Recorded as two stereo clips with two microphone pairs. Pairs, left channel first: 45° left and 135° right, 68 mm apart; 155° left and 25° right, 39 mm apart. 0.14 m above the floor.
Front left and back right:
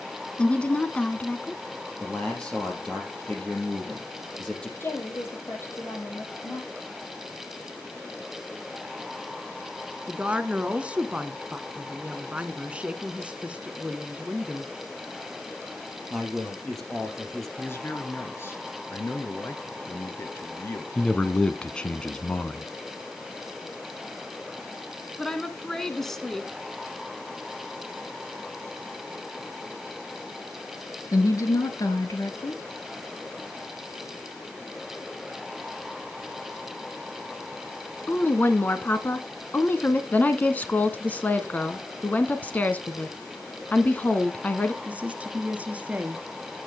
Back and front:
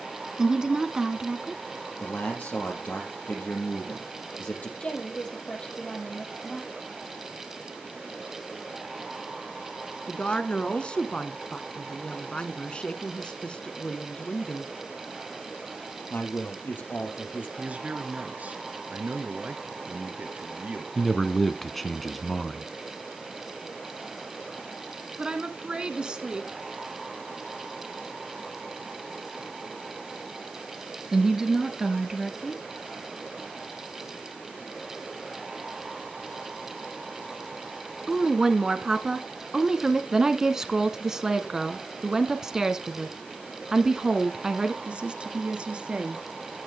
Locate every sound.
0.4 s a woman speaking: 15° left, 1.1 m
2.0 s a man speaking: 120° left, 5.5 m
4.8 s a woman speaking: 95° left, 4 m
10.1 s a woman speaking: 175° left, 1.1 m
16.1 s a man speaking: 130° left, 4 m
17.6 s a man speaking: 10° left, 2.5 m
20.9 s a man speaking: 85° left, 1.1 m
25.2 s a woman speaking: 30° right, 1.3 m
31.1 s a woman speaking: 55° left, 2.5 m
38.1 s a woman speaking: 40° left, 1.3 m
40.1 s a woman speaking: 35° left, 1.4 m
44.8 s a woman speaking: 75° right, 1.7 m